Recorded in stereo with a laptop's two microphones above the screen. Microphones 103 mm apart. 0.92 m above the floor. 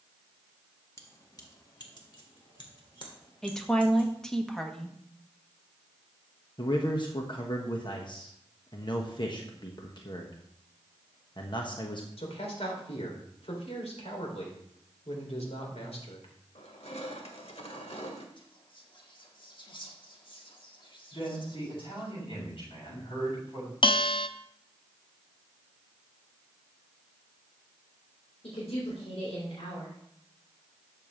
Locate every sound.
1.0 s keys jangling: 25° left (ahead or behind), 0.8 m; by 4.1 s 60° left (ahead or behind), 3 m
3.4 s a woman speaking: 5° left (ahead or behind), 1.5 m
6.6 s a man speaking: 50° left (ahead or behind), 1.2 m
12.2 s a man speaking: 75° left (ahead or behind), 2.5 m
16.6 s crushing: 75° left (ahead or behind), 1.6 m
18.4 s whispering: 50° left (ahead or behind), 1.5 m
21.1 s a man speaking: 65° left (ahead or behind), 6 m
23.8 s a bell: 55° left (ahead or behind), 0.6 m
28.4 s a woman speaking: 75° left (ahead or behind), 3.5 m